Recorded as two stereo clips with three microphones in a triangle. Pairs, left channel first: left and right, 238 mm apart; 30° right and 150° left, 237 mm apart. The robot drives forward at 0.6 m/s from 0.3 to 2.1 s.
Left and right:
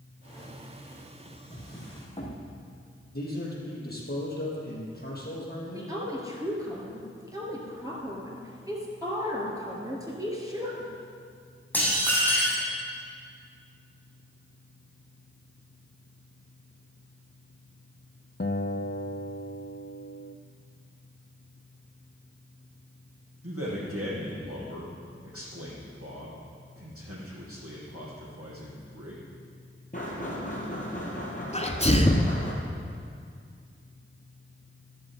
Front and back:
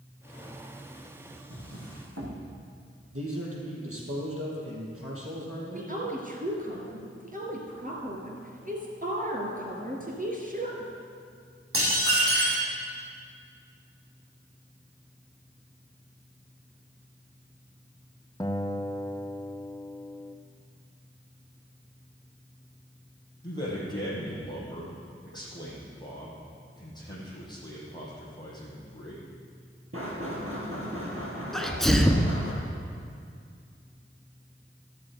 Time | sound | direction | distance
1.5 | a drawer | 150° left | 3.5 m
3.1 | a man speaking | 135° left | 4 m
5.7 | a woman speaking | 165° right | 2.5 m
11.7 | dishes clattering | 175° left | 4.5 m
18.4 | a guitar | 45° left | 0.8 m
23.4 | a man speaking | 100° right | 4.5 m
29.9 | knocking | 145° left | 3 m
31.5 | a sneeze | 55° left | 1.2 m